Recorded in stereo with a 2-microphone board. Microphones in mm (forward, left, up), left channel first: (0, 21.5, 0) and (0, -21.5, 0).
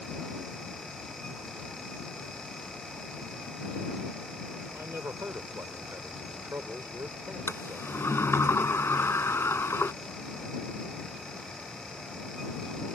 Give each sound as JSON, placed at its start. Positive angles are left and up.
{"t": 4.8, "sound": "a man speaking", "side_deg": -80}
{"t": 7.5, "sound": "a sliding door", "side_deg": 85}